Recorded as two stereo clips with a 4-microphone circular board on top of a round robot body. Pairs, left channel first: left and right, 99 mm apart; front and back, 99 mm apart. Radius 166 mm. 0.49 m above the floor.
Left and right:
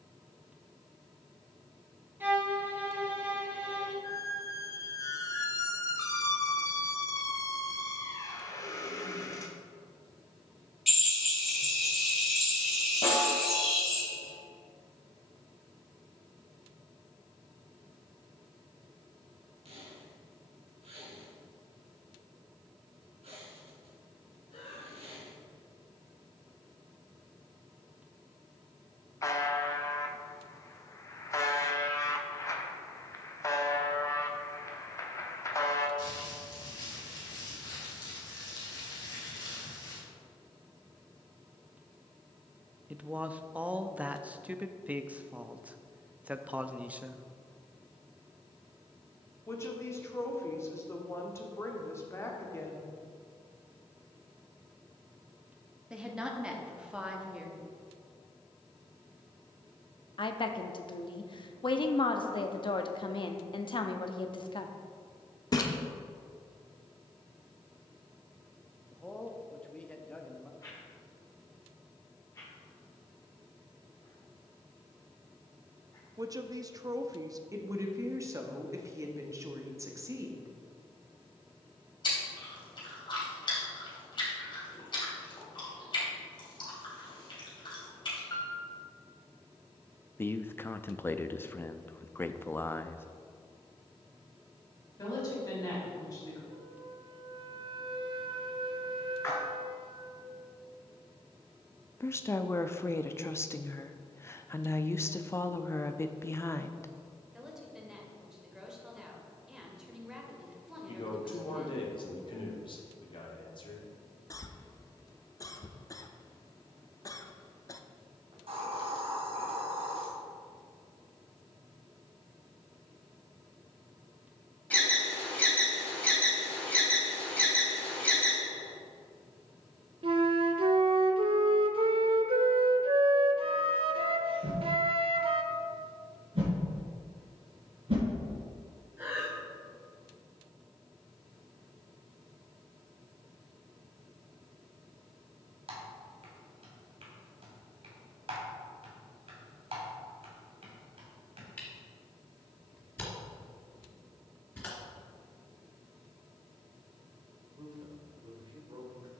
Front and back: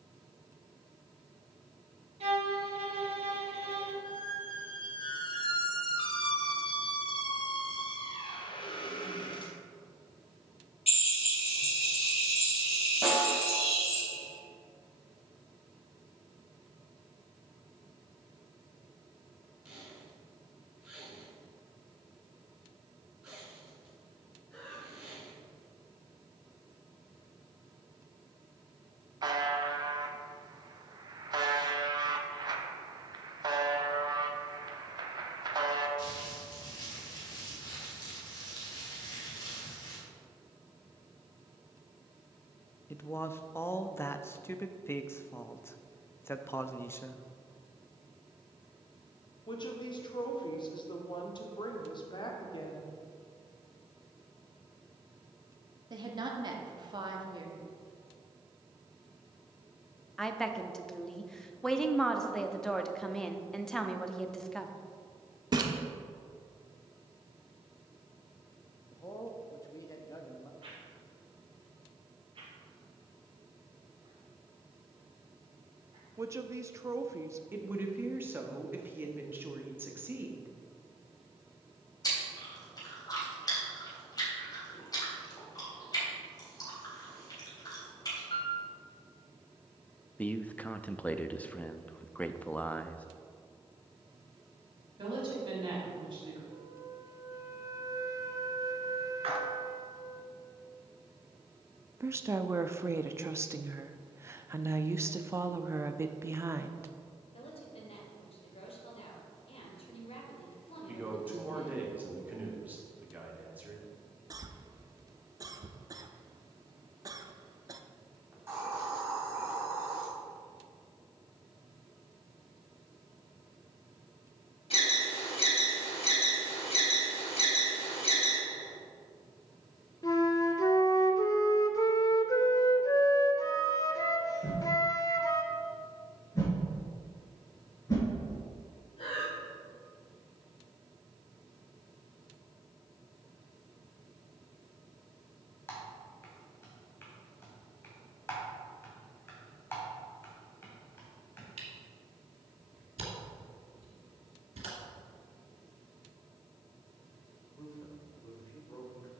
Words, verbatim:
It was all that stupid pig's fault, said Polynesia. Which of these trophies is the one to bring us back again? They had not met for five years. I beckoned to Glouis, waiting modestly at the door to come in and tell me what he had discovered. The hole which we had dug in the mud. Which of these trophies? It would appear so if he had been sure he'd succeed. The youth contemplated his friend with grateful eyes. Now let's take the net which the First I were afraid of trusting her, and I used to follow her a bit behind. Philip took the net which the Groche held out, and turning rapidly flung it. You go two more days in the canoes, the guide answered. With a few broken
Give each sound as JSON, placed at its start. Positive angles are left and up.
{"t": 2.2, "sound": "a violin", "azimuth_deg": -160, "distance_m": 2.0}
{"t": 4.0, "sound": "a squeak", "azimuth_deg": 35, "distance_m": 1.2}
{"t": 10.9, "sound": "a drill", "azimuth_deg": -5, "distance_m": 4.0}
{"t": 13.0, "sound": "a snare drum", "azimuth_deg": 100, "distance_m": 3.0}
{"t": 19.6, "sound": "a squeak", "azimuth_deg": -100, "distance_m": 3.5}
{"t": 24.5, "sound": "breathing", "azimuth_deg": 80, "distance_m": 2.0}
{"t": 29.2, "sound": "a buzzer", "azimuth_deg": 145, "distance_m": 1.2}
{"t": 36.0, "sound": "crumpling", "azimuth_deg": 45, "distance_m": 4.0}
{"t": 42.9, "sound": "a man speaking", "azimuth_deg": -30, "distance_m": 0.8}
{"t": 49.5, "sound": "a woman speaking", "azimuth_deg": 30, "distance_m": 1.7}
{"t": 55.9, "sound": "a woman speaking", "azimuth_deg": -165, "distance_m": 1.7}
{"t": 60.2, "sound": "a woman speaking", "azimuth_deg": 85, "distance_m": 1.0}
{"t": 65.5, "sound": "a splash", "azimuth_deg": 135, "distance_m": 1.1}
{"t": 68.9, "sound": "a man speaking", "azimuth_deg": 20, "distance_m": 1.4}
{"t": 70.6, "sound": "a whoosh", "azimuth_deg": 145, "distance_m": 2.5}
{"t": 76.2, "sound": "a woman speaking", "azimuth_deg": -130, "distance_m": 0.9}
{"t": 77.5, "sound": "a woman speaking", "azimuth_deg": -125, "distance_m": 1.5}
{"t": 82.0, "sound": "chewing", "azimuth_deg": 50, "distance_m": 3.0}
{"t": 88.3, "sound": "a piano", "azimuth_deg": 35, "distance_m": 3.0}
{"t": 90.2, "sound": "a man speaking", "azimuth_deg": 55, "distance_m": 0.7}
{"t": 95.0, "sound": "a woman speaking", "azimuth_deg": 145, "distance_m": 4.0}
{"t": 96.5, "sound": "a flute", "azimuth_deg": -125, "distance_m": 0.8}
{"t": 99.2, "sound": "a splash", "azimuth_deg": 155, "distance_m": 1.6}
{"t": 102.0, "sound": "a woman speaking", "azimuth_deg": 135, "distance_m": 0.8}
{"t": 107.3, "sound": "a woman speaking", "azimuth_deg": -5, "distance_m": 2.0}
{"t": 110.9, "sound": "a man speaking", "azimuth_deg": 110, "distance_m": 2.0}
{"t": 114.3, "sound": "a cough", "azimuth_deg": 135, "distance_m": 1.0}
{"t": 118.3, "sound": "a hiss", "azimuth_deg": -110, "distance_m": 3.0}
{"t": 124.7, "sound": "an alarm", "azimuth_deg": 15, "distance_m": 3.5}
{"t": 130.0, "sound": "a flute", "azimuth_deg": -55, "distance_m": 0.6}
{"t": 134.4, "sound": "a whoosh", "azimuth_deg": -55, "distance_m": 3.5}
{"t": 139.0, "sound": "breathing", "azimuth_deg": -20, "distance_m": 3.0}
{"t": 145.7, "sound": "typing on a keyboard", "azimuth_deg": -65, "distance_m": 2.0}
{"t": 151.6, "sound": "a camera shutter", "azimuth_deg": 160, "distance_m": 2.5}
{"t": 157.6, "sound": "a man speaking", "azimuth_deg": -50, "distance_m": 2.0}